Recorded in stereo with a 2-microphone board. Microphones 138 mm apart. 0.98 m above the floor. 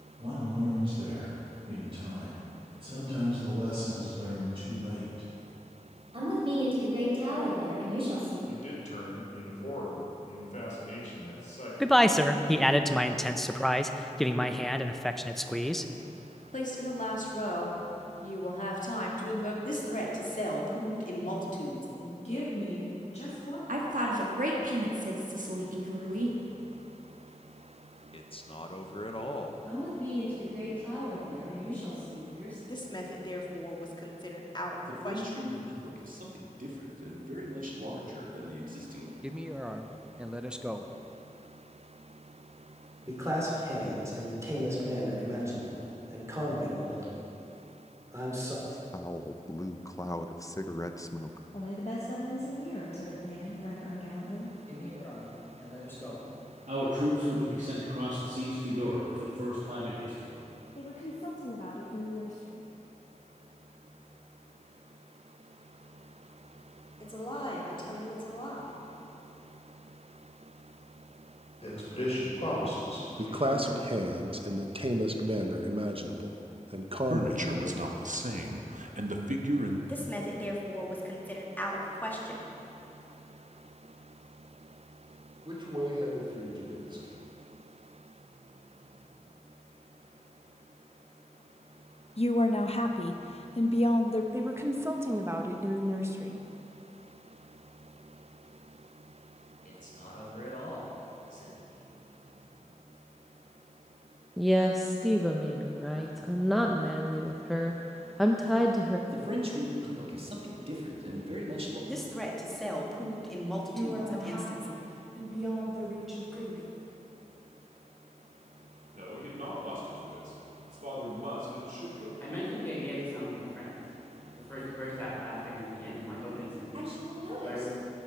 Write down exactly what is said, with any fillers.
One learns there in time. Sometimes the lessons learned too late. I'm with Megan to the Great Tower there, and we shall see. He did turn in horror and fascination at sight. Goodbye, sir, he added to my intense surprise, giving my hand an affectionate squeeze. Placed in the last row, you will have time to invoke this threat to sell in multitudes. Give me just what? I've thought of a great payment, said Cicely eagerly. It's not over at all. Come with me into the Great Tower there, and you shall see. This method, therefore, was considered out of the question. It's something different and very much larger than the existing. Give me your arm and let us go. We clasped hands in the tamest manner imaginable, and contemplated. I'm sorry. A foul blue cloud of cigarette smoke. Only the best evidence in here, sir, man. Right on calendar. Give me your arm and let us go. Our troops will be sent across the seas to Europe for the first time in history. They were consulting about it in the ministry. It's a lie. I tell you, it's a lie. The expedition promises. We clasped hands in the tamest manner imaginable, and furniture is not the same, and the figure in this method, therefore, was considered out of the question. Which way have the fugitives? You are now happy, and beyond that, they were consulting about it in the nursery. It's not over at all, is it? Yes, Steva may be right. I'm not manly with her. I'm tied to her. The French Republic is something different and very much more. This threat to sell proved in multitudes of instances. And beyond the reach of grief. No, he did not lost his wits. His father was and should go. I mentioned they gave something French. The first verse that I think in my opening sentence. Actually, no.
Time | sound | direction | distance
0.2 | a man speaking | 40° right (ahead or behind) | 4.5 m
6.1 | a woman speaking | 40° right (ahead or behind) | 4 m
8.5 | a man speaking | 60° left (ahead or behind) | 3 m
11.8 | a man speaking | centre (ahead or behind) | 0.6 m
16.5 | a woman speaking | 65° left (ahead or behind) | 1.9 m
19.6 | a woman speaking | 70° left (ahead or behind) | 2 m
22.0 | a woman speaking | 55° left (ahead or behind) | 4.5 m
23.7 | a woman speaking | 75° right (ahead or behind) | 1.4 m
28.1 | a man speaking | 40° left (ahead or behind) | 0.8 m
29.6 | a woman speaking | 10° left (ahead or behind) | 4.5 m
32.7 | a woman speaking | 35° left (ahead or behind) | 1.5 m
34.8 | a man speaking | 80° right | 2 m
39.2 | a man speaking | 5° right (ahead or behind) | 0.6 m
43.1 | a man speaking | 20° right (ahead or behind) | 3 m
48.6 | a man speaking | 25° left (ahead or behind) | 0.5 m
51.5 | a woman speaking | 50° left (ahead or behind) | 1.4 m
54.7 | a man speaking | 15° left (ahead or behind) | 4 m
56.7 | a man speaking | 65° right (ahead or behind) | 1.9 m
60.8 | a woman speaking | 60° left (ahead or behind) | 1.2 m
67.0 | a woman speaking | 40° left (ahead or behind) | 2.5 m
71.6 | a man speaking | 50° left (ahead or behind) | 4 m
73.2 | a man speaking | 40° right (ahead or behind) | 0.9 m
77.1 | a man speaking | 65° right (ahead or behind) | 1.0 m
79.9 | a woman speaking | 10° left (ahead or behind) | 1.7 m
85.5 | a man speaking | 35° right (ahead or behind) | 2.5 m
92.2 | a woman speaking | 45° left (ahead or behind) | 0.7 m
94.3 | a woman speaking | 20° right (ahead or behind) | 1.0 m
99.7 | a man speaking | 85° left | 3.5 m
104.4 | a woman speaking | centre (ahead or behind) | 0.6 m
109.1 | a man speaking | 45° right (ahead or behind) | 1.9 m
111.9 | a woman speaking | centre (ahead or behind) | 1.7 m
113.7 | a woman speaking | centre (ahead or behind) | 4.5 m
119.0 | a man speaking | 75° right (ahead or behind) | 3 m
122.2 | a man speaking | 15° left (ahead or behind) | 4 m
126.7 | a woman speaking | 45° right (ahead or behind) | 3 m